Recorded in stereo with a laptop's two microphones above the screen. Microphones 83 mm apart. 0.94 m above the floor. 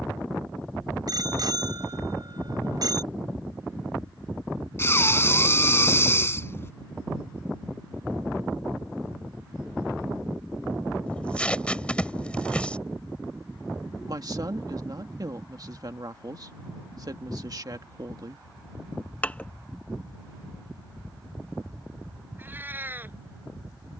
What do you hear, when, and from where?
1.1 s a bicycle bell: 55° right (ahead or behind)
4.8 s breathing: 30° left (ahead or behind)
11.1 s tape being pulled: 15° left (ahead or behind)
14.1 s a woman speaking: 50° right (ahead or behind)
19.2 s dishes clattering: 15° left (ahead or behind)
22.4 s a cat meowing: 25° right (ahead or behind)